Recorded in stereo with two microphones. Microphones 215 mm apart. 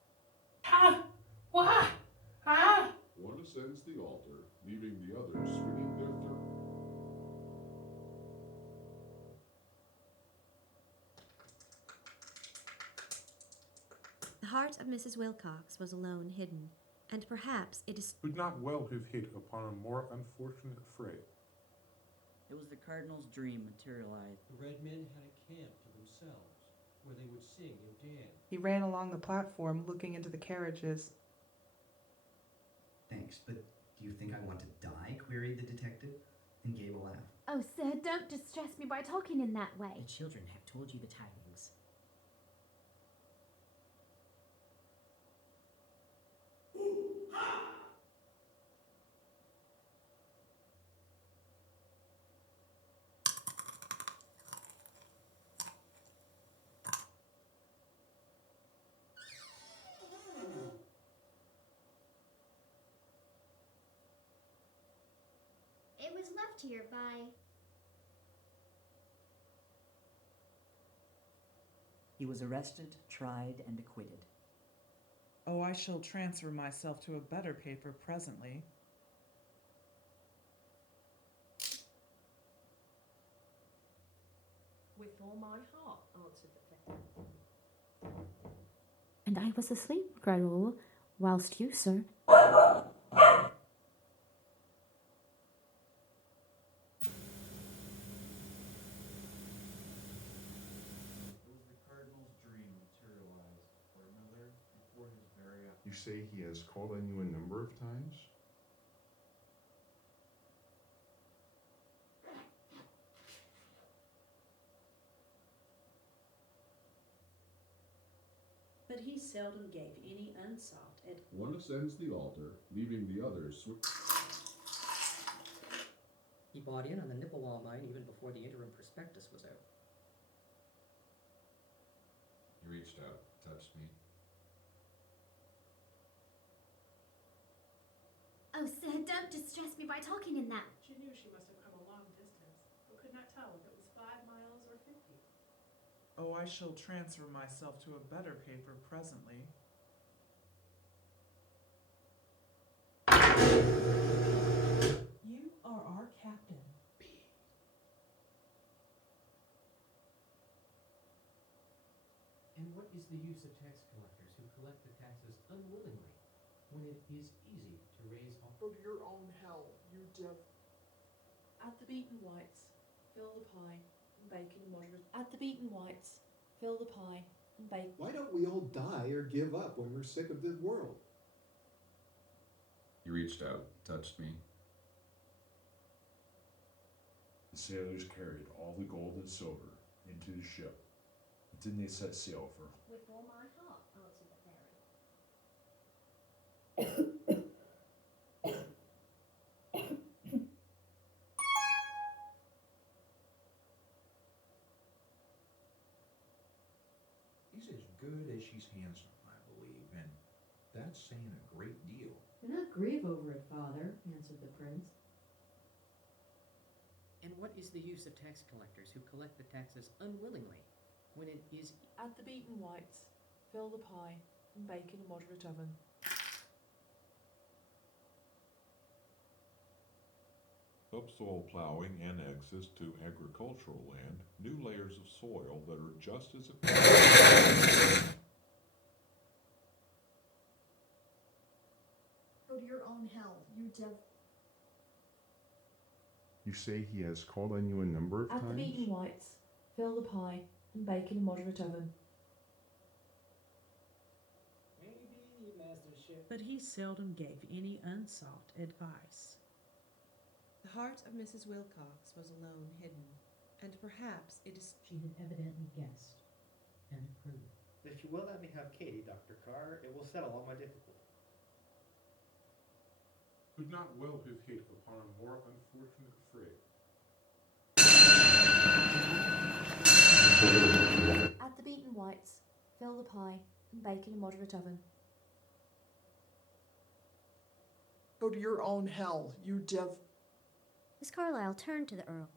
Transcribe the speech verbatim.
Ha! Wah! Ha! One ascends the altar, leaving the others swinging their third. The heart of Missus Wilcox was alone hidden, and perhaps it is would not well have hit upon a more unfortunate fray. It was the Cardinal's dream materialized. The Red Men had a camp to themselves, where they would sing and dance. He ran along the platform, looking into the carriages. Thanks, but do you think I want to die? Queried the detective, and gave a laugh. Oh, sir, don't distress me by talking in that way. The children have told you the tidings. It was left here by... He was arrested, tried, and acquitted. Oh, I shall transfer myself to a better paper presently. With all my heart, answered the peasant. And I was asleep, Raoul, whilst you, sir... You say he has called on you a number of times? But he seldom gave any unsought advice. One ascends the altar, leaving the others. He bought in on the Nippewa mine even before the interim prospectus was out. He reached out, touched me. Oh, sir, don't distress me by talking in that. She knew she must have come a long distance, but could not tell if it was five miles or fifty. Oh, I shall transfer myself to a better paper presently. You are our captain. B. And what is the use of tax collectors who collect the taxes unwillingly, when it is easy to raise all from your own hell, you devil? Add the beaten whites, fill the pie, and bake in moderate. Add the beaten whites, fill the pie, and bake. Why don't we all die or give up when we're sick of this world? He reached out, touched me. The sailors carried all the gold and silver into the ship. But didn't they set sail for? With all my heart, answered the fairy. He's as good as she's handsome, I believe, and that's saying a great deal. Do not grieve over it, father, answered the prince. And what is the use of tax collectors who collect the taxes unwillingly, when it is... Add the beaten whites, fill the pie, and bake in a moderate oven. Subsoil plowing annexes to agricultural land new layers of soil that are just as effective. Go to your own hell, you devil. You say he has called on you a number of times? Add the beaten whites, fill the pie, and bake in a moderate oven. Maybe, mastership. But he seldom gave any unsought advice. The heart of Missus Wilcox was alone hidden, and perhaps it is... She had evidently guessed and approved. If you will let me have Katie, Doctor Carr, it will settle all my difficulties. Could not well have hit upon a more unfortunate fray. Add the beaten whites, fill the pie, and bake in a moderate oven. Go to your own hell, you dev... Miss Carlyle turned to the Earl.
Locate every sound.
0.6 s a scream: 30° right (ahead or behind), 3.5 m; by 2.9 s 15° right (ahead or behind), 4.5 m
3.1 s a man speaking: 35° left (ahead or behind), 2.5 m
5.3 s a piano: 50° right (ahead or behind), 2 m
11.2 s a crack: 15° left (ahead or behind), 4.5 m
14.4 s a woman speaking: 85° right, 0.6 m
18.2 s a man speaking: 10° left (ahead or behind), 1.3 m
22.5 s a man speaking: 65° right (ahead or behind), 0.8 m
24.5 s a man speaking: 60° left (ahead or behind), 4 m
28.5 s a woman speaking: 5° right (ahead or behind), 1.1 m
33.1 s a man speaking: 70° right (ahead or behind), 3 m
37.5 s a woman speaking: 5° left (ahead or behind), 0.7 m
40.0 s a woman speaking: 70° left (ahead or behind), 1.1 m
46.7 s a shout: 70° left (ahead or behind), 6 m
53.2 s chewing: 60° right (ahead or behind), 0.8 m
59.2 s a cupboard door: 60° left (ahead or behind), 5.5 m
66.0 s a woman speaking: 55° right (ahead or behind), 2 m
72.2 s a man speaking: 10° right (ahead or behind), 1.1 m
75.5 s a woman speaking: 45° left (ahead or behind), 0.7 m
81.6 s a crack: 40° left (ahead or behind), 3 m
85.0 s a man speaking: 35° right (ahead or behind), 2 m
86.9 s knocking: 30° left (ahead or behind), 1.7 m
89.3 s a woman speaking: 10° left (ahead or behind), 0.7 m
92.3 s a shout: 25° left (ahead or behind), 0.7 m
97.0 s a hiss: 65° right (ahead or behind), 2 m
101.4 s a man speaking: 80° left, 7 m
105.8 s a man speaking: 15° left (ahead or behind), 1.6 m
112.2 s a zipper: 75° left (ahead or behind), 5.5 m
118.9 s a woman speaking: 45° right (ahead or behind), 3 m
121.3 s a man speaking: 70° right (ahead or behind), 1.8 m
123.8 s chewing: 80° left, 1.9 m
126.5 s a man speaking: 60° left (ahead or behind), 1.4 m
132.6 s a man speaking: 50° left (ahead or behind), 5 m
138.5 s a woman speaking: 75° left (ahead or behind), 1.7 m
140.8 s a woman speaking: 85° left, 5.5 m
146.2 s a woman speaking: 85° left, 1.6 m
153.1 s a drill: 70° left (ahead or behind), 3.5 m
155.2 s a woman speaking: 85° left, 5.5 m
157.0 s whispering: 50° left (ahead or behind), 2.5 m
162.6 s a man speaking: 75° left (ahead or behind), 5 m
168.6 s a woman speaking: 10° right (ahead or behind), 4 m
171.6 s a woman speaking: 80° left, 4 m
175.1 s a woman speaking: 30° right (ahead or behind), 1.6 m
178.0 s a man speaking: 30° right (ahead or behind), 3 m
183.1 s a man speaking: 75° right (ahead or behind), 2 m
187.5 s a man speaking: 15° left (ahead or behind), 2.5 m
192.9 s a man speaking: 25° left (ahead or behind), 2.5 m
196.8 s a cough: 40° right (ahead or behind), 1.3 m
201.4 s an alarm: 10° left (ahead or behind), 3.5 m
207.5 s a man speaking: 55° left (ahead or behind), 4 m
212.4 s a woman speaking: 45° left (ahead or behind), 3 m
217.2 s a man speaking: 60° right (ahead or behind), 1.0 m
222.0 s a woman speaking: 5° left (ahead or behind), 1.3 m
226.0 s crushing: 35° left (ahead or behind), 2.0 m
230.9 s a man speaking: 30° left (ahead or behind), 1.4 m
236.6 s a sliding door: 55° left (ahead or behind), 0.6 m
242.5 s a woman speaking: 75° left (ahead or behind), 5.5 m
246.4 s a man speaking: 15° right (ahead or behind), 0.7 m
248.3 s a woman speaking: 25° left (ahead or behind), 2 m
254.8 s a man speaking: 30° right (ahead or behind), 3.5 m
256.3 s a woman speaking: 60° right (ahead or behind), 0.8 m
260.6 s a woman speaking: 50° left (ahead or behind), 1.1 m
264.8 s a woman speaking: 40° left (ahead or behind), 5 m
267.8 s a man speaking: 40° left (ahead or behind), 2.0 m
273.6 s a man speaking: 90° left, 5 m
277.8 s a bell: 5° right (ahead or behind), 0.6 m
281.4 s a woman speaking: 15° right (ahead or behind), 1.3 m
288.2 s a woman speaking: centre (ahead or behind), 1.1 m
291.0 s a woman speaking: centre (ahead or behind), 0.6 m